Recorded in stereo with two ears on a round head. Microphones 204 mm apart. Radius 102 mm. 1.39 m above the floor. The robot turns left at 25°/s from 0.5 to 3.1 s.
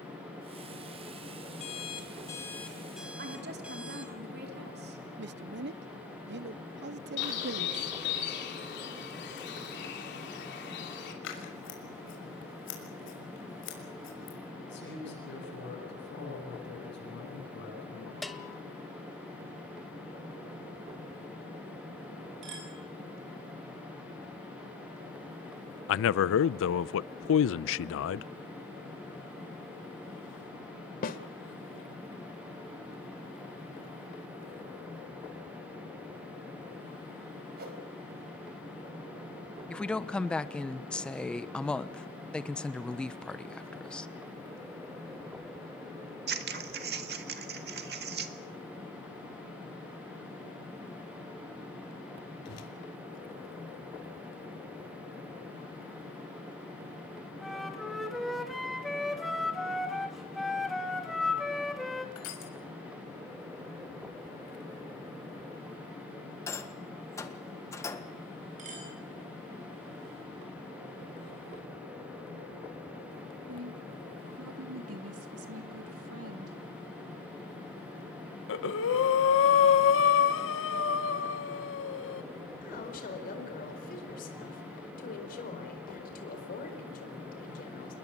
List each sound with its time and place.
1.6 s an alarm clock: 30° left, 2.0 m; by 4.1 s 5° right, 2.0 m
3.2 s a woman speaking: 45° right (ahead or behind), 3 m
5.2 s a man speaking: 50° right (ahead or behind), 0.6 m
7.2 s a bird: 50° left (ahead or behind), 4 m
11.2 s scissors: 60° left (ahead or behind), 6 m
14.6 s a man speaking: 50° left (ahead or behind), 10 m
18.2 s a bell: centre (ahead or behind), 1.4 m
22.4 s a clink: 60° right (ahead or behind), 6 m
25.9 s a man speaking: 60° left (ahead or behind), 0.6 m
31.0 s a snare drum: 40° left (ahead or behind), 1.8 m
37.6 s a whoosh: 45° right (ahead or behind), 4 m
39.7 s a woman speaking: 5° left (ahead or behind), 1.0 m
46.3 s scissors: 45° right (ahead or behind), 1.7 m
52.5 s a whoosh: 80° left, 3 m
57.4 s a flute: centre (ahead or behind), 2.5 m
62.1 s crushing: 70° left (ahead or behind), 5 m
66.5 s a rattle: 15° left (ahead or behind), 1.5 m
68.6 s a clink: 35° right (ahead or behind), 9.5 m
73.5 s a woman speaking: 70° right (ahead or behind), 2.5 m
78.5 s breathing: 60° left (ahead or behind), 1.7 m
82.6 s a woman speaking: 40° left (ahead or behind), 4.5 m